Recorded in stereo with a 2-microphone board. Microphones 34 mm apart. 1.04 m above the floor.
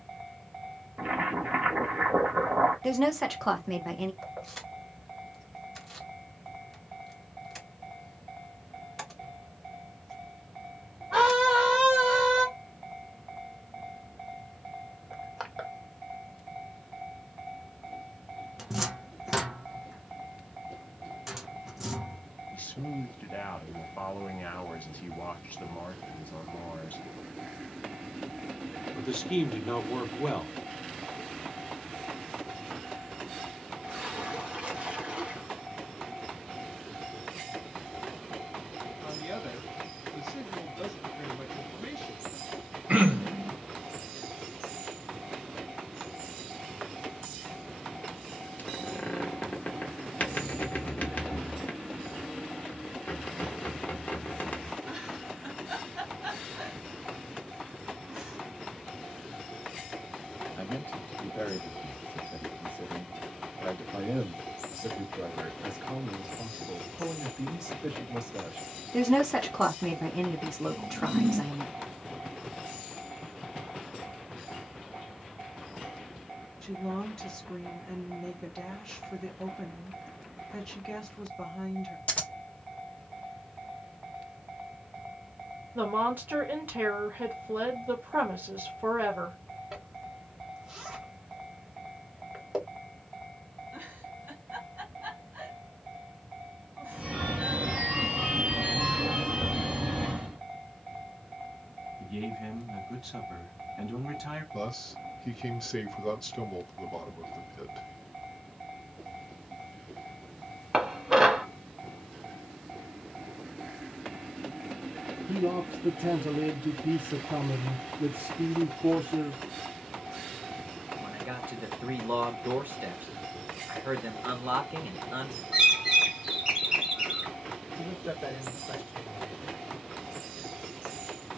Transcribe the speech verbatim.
There's no such cloth made by any... Smoothed it out in the following hours as he watched the Martians on Mars. But the scheme did not work well. On the other, the signal doesn't bring much information. I meant to be buried with you, she said, considering. But I am, said Hoopdriver, as calmly as possible, pulling at the insufficient mustache. There's no such cloth made by any of these local tribes, I am. She longed to scream and make a dash for the opening that she guessed was behind her. The monster in terror had fled the premises forever. He gave him a good supper, and when retired... Thus, he came safe without stumble to the bottom of the pit. He locks the Tantalid to Pisa coming with speedy coursers. When I got to the three log doorsteps, I heard them unlocking and un... He looked up at him questioningly.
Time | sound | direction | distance
1.0 | boiling | 40° right (ahead or behind) | 1.1 m
2.8 | a woman speaking | 5° right (ahead or behind) | 0.7 m
4.2 | keys jangling | 5° left (ahead or behind) | 0.8 m
11.1 | a scream | 20° right (ahead or behind) | 1.5 m
15.1 | crushing | 5° right (ahead or behind) | 0.7 m
18.6 | a cupboard door | 10° right (ahead or behind) | 0.5 m
22.5 | a man speaking | 50° left (ahead or behind) | 0.7 m
28.9 | a man speaking | 30° left (ahead or behind) | 0.8 m
33.8 | a splash | 35° right (ahead or behind) | 0.8 m
39.0 | a woman speaking | centre (ahead or behind) | 1.4 m
42.9 | throat clearing | 40° right (ahead or behind) | 0.9 m
48.6 | a squeak | 55° left (ahead or behind) | 0.9 m
54.9 | a giggle | 20° right (ahead or behind) | 1.4 m
60.5 | a man speaking | 70° left (ahead or behind) | 0.9 m
63.9 | a man speaking | 20° right (ahead or behind) | 1.6 m
68.9 | a woman speaking | 15° left (ahead or behind) | 0.7 m
70.7 | a whoosh | 40° right (ahead or behind) | 0.6 m
76.6 | a woman speaking | 10° left (ahead or behind) | 0.8 m
82.1 | scissors | 45° left (ahead or behind) | 0.8 m
85.8 | a woman speaking | 70° right (ahead or behind) | 1.0 m
89.7 | a zipper | 20° right (ahead or behind) | 1.0 m
93.7 | a giggle | 70° right (ahead or behind) | 1.5 m
96.9 | a phone ringing | 25° right (ahead or behind) | 1.1 m
102.0 | a man speaking | 5° right (ahead or behind) | 1.5 m
104.5 | a man speaking | 15° left (ahead or behind) | 0.6 m
110.7 | dishes clattering | 20° right (ahead or behind) | 0.7 m
115.3 | a man speaking | 70° right (ahead or behind) | 0.6 m
121.0 | a man speaking | 70° right (ahead or behind) | 1.0 m
125.5 | a bird | 25° right (ahead or behind) | 1.4 m
127.8 | a man speaking | 55° right (ahead or behind) | 1.2 m